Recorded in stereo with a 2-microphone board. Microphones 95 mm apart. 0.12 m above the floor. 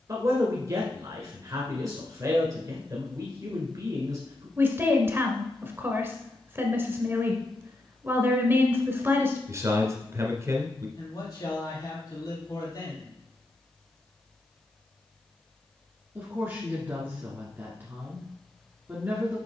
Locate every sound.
0.1 s a man speaking: 40° right (ahead or behind), 1.3 m
4.6 s a woman speaking: 25° right (ahead or behind), 1.2 m
9.5 s a man speaking: 35° right (ahead or behind), 1.4 m
11.0 s a man speaking: 45° left (ahead or behind), 3.5 m
16.1 s a woman speaking: 25° right (ahead or behind), 1.5 m